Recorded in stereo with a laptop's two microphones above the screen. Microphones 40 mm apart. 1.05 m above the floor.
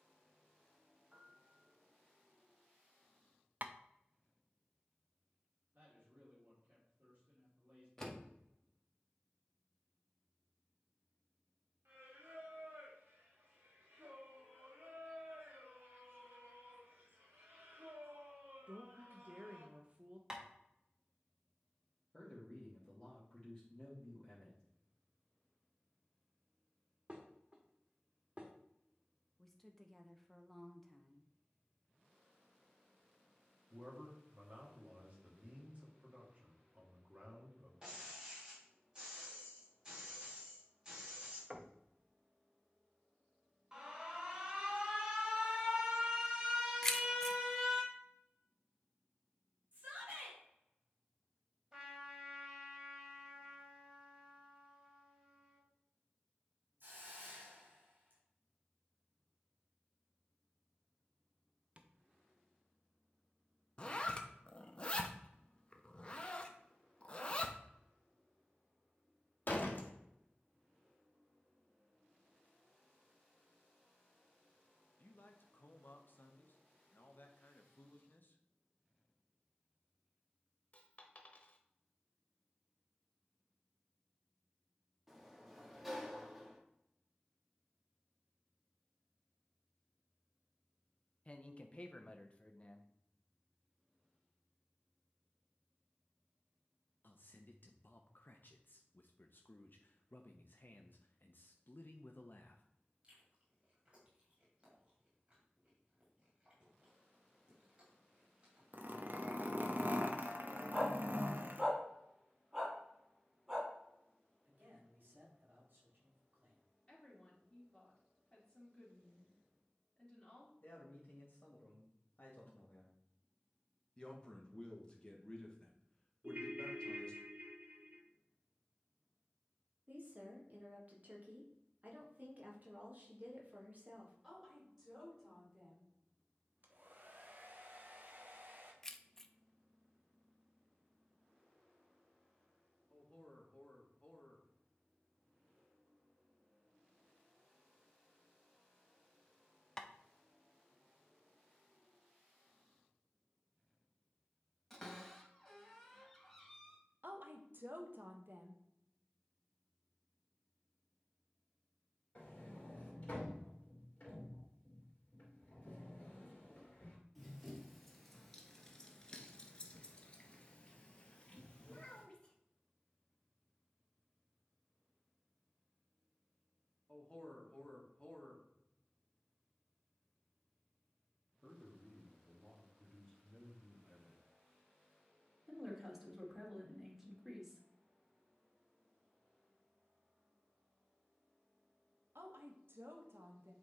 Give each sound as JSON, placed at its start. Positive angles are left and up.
{"t": 1.1, "sound": "a piano", "side_deg": -10, "distance_m": 3.5}
{"t": 3.6, "sound": "tapping", "side_deg": -40, "distance_m": 0.6}
{"t": 5.7, "sound": "a man speaking", "side_deg": -45, "distance_m": 3.0}
{"t": 8.0, "sound": "a door slam", "side_deg": 15, "distance_m": 1.5}
{"t": 11.8, "sound": "singing", "side_deg": -70, "distance_m": 1.7}
{"t": 18.7, "sound": "a woman speaking", "side_deg": -30, "distance_m": 0.5}
{"t": 20.3, "sound": "tapping", "side_deg": -15, "distance_m": 0.9}
{"t": 22.1, "sound": "a man speaking", "side_deg": 20, "distance_m": 2.0}
{"t": 27.1, "sound": "dishes clattering", "side_deg": -25, "distance_m": 2.0}
{"t": 29.4, "sound": "a woman speaking", "side_deg": 5, "distance_m": 0.8}
{"t": 33.7, "sound": "a man speaking", "side_deg": -35, "distance_m": 1.8}
{"t": 37.8, "sound": "breaking glass", "side_deg": -20, "distance_m": 4.0}
{"t": 41.5, "sound": "knocking", "side_deg": -30, "distance_m": 0.9}
{"t": 43.7, "sound": "an alarm", "side_deg": -20, "distance_m": 1.1}
{"t": 46.8, "sound": "keys jangling", "side_deg": 10, "distance_m": 0.7}
{"t": 49.7, "sound": "a shout", "side_deg": -40, "distance_m": 3.5}
{"t": 51.7, "sound": "a trumpet", "side_deg": -15, "distance_m": 1.8}
{"t": 56.8, "sound": "a hiss", "side_deg": -55, "distance_m": 3.5}
{"t": 61.8, "sound": "tapping", "side_deg": -30, "distance_m": 0.6}
{"t": 63.8, "sound": "a zipper", "side_deg": 25, "distance_m": 0.8}
{"t": 69.5, "sound": "a door slam", "side_deg": 50, "distance_m": 1.4}
{"t": 75.0, "sound": "a man speaking", "side_deg": 50, "distance_m": 0.8}
{"t": 80.7, "sound": "a dropped coin", "side_deg": 35, "distance_m": 0.9}
{"t": 85.1, "sound": "a sliding door", "side_deg": -5, "distance_m": 1.4}
{"t": 91.2, "sound": "a man speaking", "side_deg": 30, "distance_m": 0.6}
{"t": 97.0, "sound": "a man speaking", "side_deg": 55, "distance_m": 0.7}
{"t": 103.0, "sound": "chewing", "side_deg": -25, "distance_m": 2.0}
{"t": 108.7, "sound": "a zipper", "side_deg": -50, "distance_m": 0.8}
{"t": 110.7, "sound": "a dog barking", "side_deg": -15, "distance_m": 2.5}
{"t": 114.5, "sound": "a man speaking", "side_deg": -55, "distance_m": 3.5}
{"t": 116.9, "sound": "a woman speaking", "side_deg": 25, "distance_m": 2.5}
{"t": 120.6, "sound": "a man speaking", "side_deg": 55, "distance_m": 1.9}
{"t": 124.0, "sound": "a man speaking", "side_deg": 20, "distance_m": 1.4}
{"t": 126.2, "sound": "a ringtone", "side_deg": -45, "distance_m": 1.3}
{"t": 129.9, "sound": "a woman speaking", "side_deg": -45, "distance_m": 1.6}
{"t": 134.2, "sound": "a woman speaking", "side_deg": -15, "distance_m": 3.5}
{"t": 136.6, "sound": "a hair dryer", "side_deg": -50, "distance_m": 0.9}
{"t": 138.8, "sound": "keys jangling", "side_deg": 10, "distance_m": 0.6}
{"t": 142.9, "sound": "a man speaking", "side_deg": 25, "distance_m": 1.7}
{"t": 149.8, "sound": "tapping", "side_deg": 15, "distance_m": 0.6}
{"t": 154.7, "sound": "a cupboard door", "side_deg": 10, "distance_m": 2.0}
{"t": 157.0, "sound": "a woman speaking", "side_deg": -55, "distance_m": 1.1}
{"t": 162.2, "sound": "a sliding door", "side_deg": 40, "distance_m": 2.5}
{"t": 167.2, "sound": "running footsteps", "side_deg": 0, "distance_m": 1.7}
{"t": 171.7, "sound": "a child speaking", "side_deg": 25, "distance_m": 1.8}
{"t": 176.9, "sound": "a man speaking", "side_deg": 25, "distance_m": 1.1}
{"t": 181.4, "sound": "a man speaking", "side_deg": 10, "distance_m": 1.8}
{"t": 185.5, "sound": "a woman speaking", "side_deg": -5, "distance_m": 2.5}
{"t": 192.2, "sound": "a woman speaking", "side_deg": -75, "distance_m": 1.4}